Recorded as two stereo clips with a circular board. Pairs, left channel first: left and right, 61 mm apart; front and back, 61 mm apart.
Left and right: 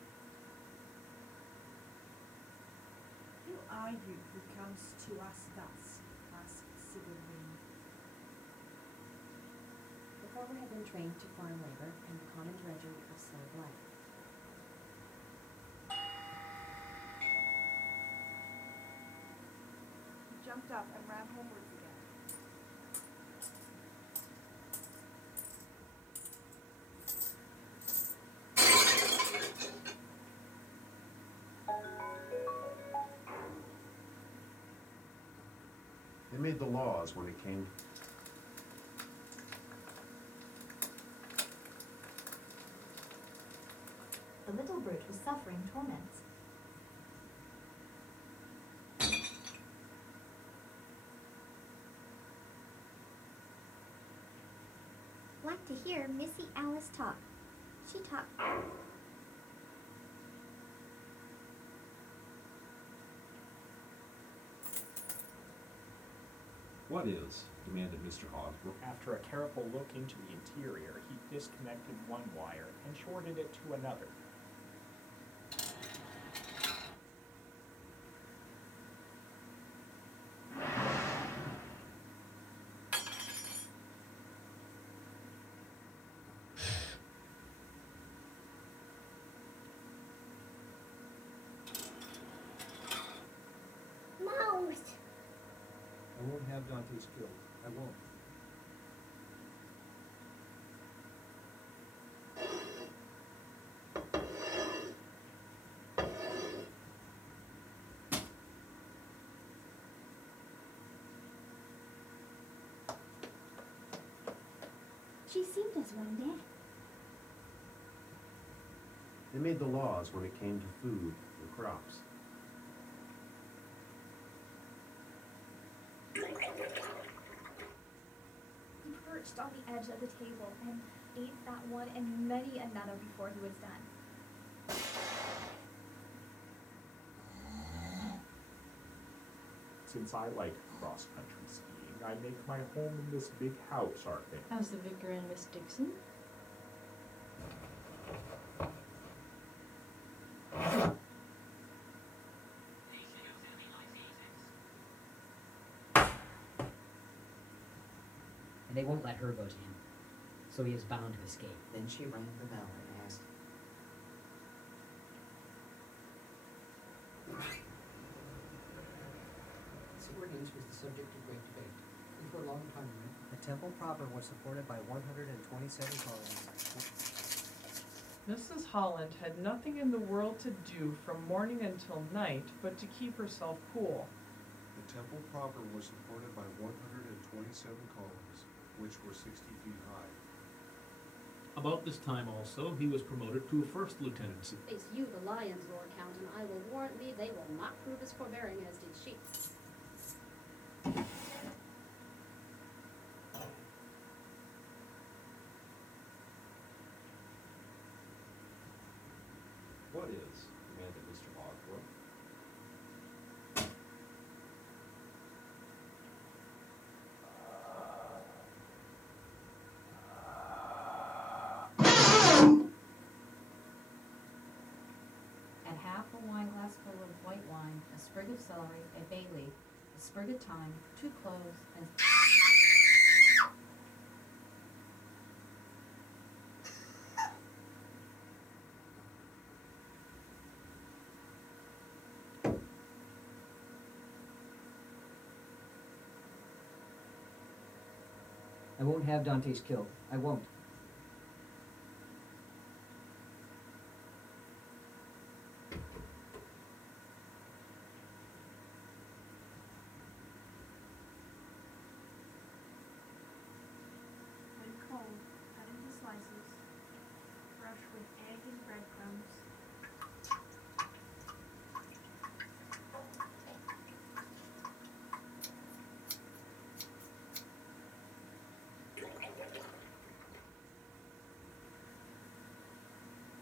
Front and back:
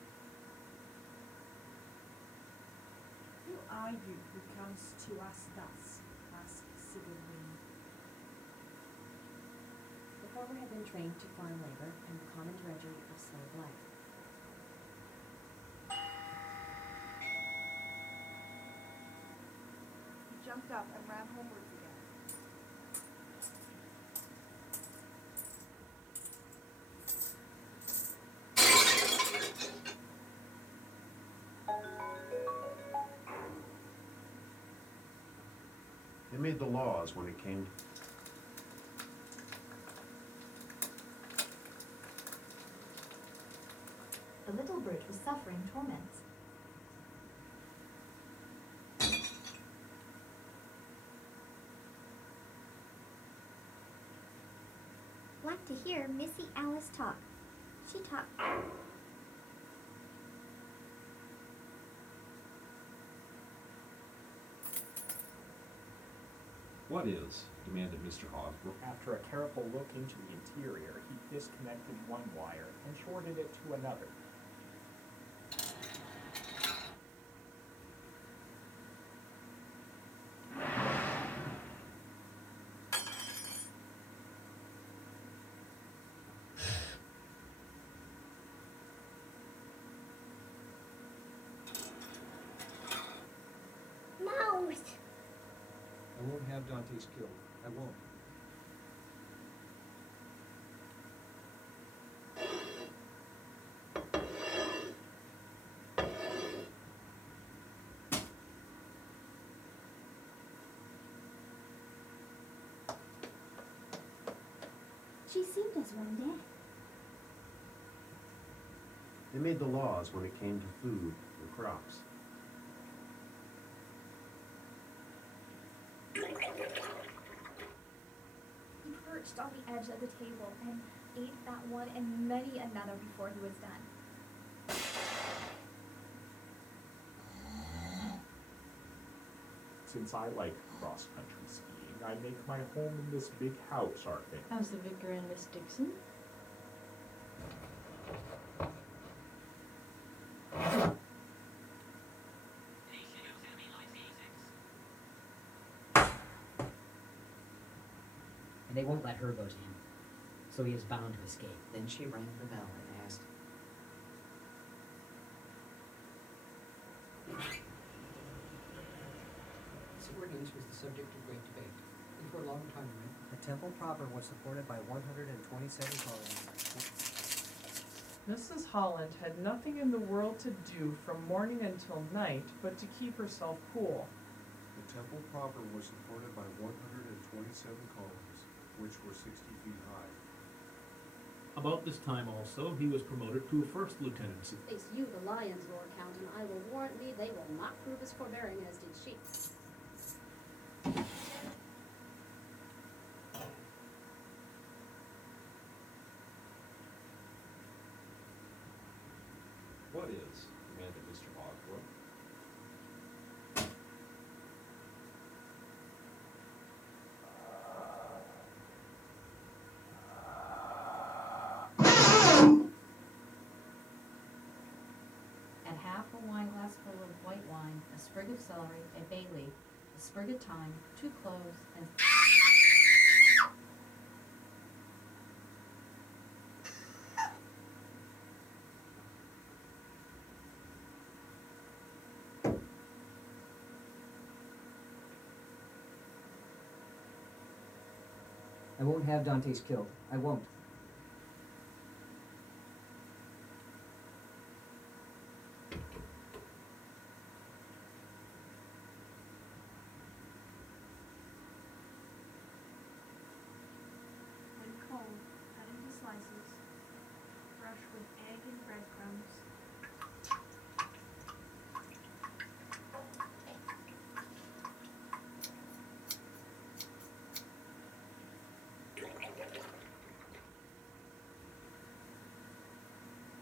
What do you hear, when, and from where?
3.5 s a woman speaking: 40° right, 1.1 m
10.2 s a woman speaking: 35° right, 0.8 m
15.9 s a doorbell: 35° left, 1.8 m
20.3 s a woman speaking: 135° right, 0.5 m
22.3 s a dropped coin: 45° left, 1.5 m
28.6 s breaking glass: 85° right, 0.7 m
31.7 s a ringtone: 110° left, 1.0 m
33.3 s a clunk: 50° left, 1.9 m
36.3 s a man speaking: 60° left, 0.7 m
37.8 s frying: 35° left, 1.9 m
44.5 s a woman speaking: 40° left, 1.8 m
49.0 s breaking glass: 25° right, 0.8 m
55.4 s a woman speaking: 50° right, 0.6 m
58.4 s a clunk: 100° left, 1.0 m
64.6 s a dropped coin: 50° left, 0.5 m
66.9 s a man speaking: 125° right, 1.0 m
68.8 s a man speaking: 175° right, 0.6 m
75.5 s a dropped coin: 40° left, 0.6 m
80.5 s a whoosh: 55° left, 0.6 m
82.9 s cutlery clinking: 25° right, 0.7 m
86.6 s breathing: 15° left, 1.4 m
91.7 s a dropped coin: straight ahead, 1.4 m
94.2 s a child speaking: 105° right, 0.7 m
96.2 s a man speaking: 90° left, 0.6 m
102.4 s dishes clattering: 105° right, 0.7 m
108.1 s crushing: 40° right, 0.6 m
112.9 s running footsteps: 45° right, 1.3 m; by 114.7 s 100° left, 1.6 m
115.3 s a woman speaking: 40° right, 1.1 m
119.3 s a man speaking: 35° left, 1.1 m
126.1 s a splash: 55° left, 1.4 m
128.8 s a woman speaking: 145° left, 0.8 m
134.7 s an explosion: 95° right, 0.7 m
137.2 s snoring: 110° right, 0.8 m
139.9 s a man speaking: 35° left, 1.1 m
144.5 s a woman speaking: 30° right, 0.6 m
147.4 s a zipper: 50° left, 1.7 m
152.9 s whispering: 90° left, 1.2 m
155.9 s a door slam: 35° left, 0.5 m
158.7 s a man speaking: 30° right, 0.5 m
161.7 s a man speaking: 80° left, 1.2 m
167.2 s a sliding door: 70° left, 1.0 m
169.9 s a man speaking: 60° left, 1.3 m
173.3 s a man speaking: 45° left, 0.5 m
175.8 s crumpling: 90° left, 0.6 m
178.3 s a woman speaking: 25° left, 0.9 m
184.8 s a man speaking: 15° right, 0.8 m
191.6 s a man speaking: 170° left, 0.9 m
194.7 s a woman speaking: 25° right, 1.1 m
199.2 s keys jangling: 40° left, 1.1 m
200.8 s a drawer: 95° left, 0.8 m
203.3 s a clunk: 80° left, 0.7 m
209.9 s a man speaking: 75° left, 0.9 m
213.6 s crushing: 45° left, 1.4 m
217.2 s breathing: 25° left, 0.5 m
221.8 s a scream: 5° left, 1.2 m
225.6 s a woman speaking: 55° left, 1.1 m
232.0 s a scream: 55° left, 1.0 m
236.6 s breathing: 105° left, 0.7 m
242.4 s knocking: 10° right, 0.6 m
248.8 s a man speaking: 25° left, 0.9 m
255.7 s a rattle: 75° left, 1.1 m
264.6 s a woman speaking: 45° left, 1.9 m
269.8 s a running tap: 105° left, 0.8 m
275.4 s scissors: 125° right, 0.9 m
279.0 s a splash: 100° left, 0.8 m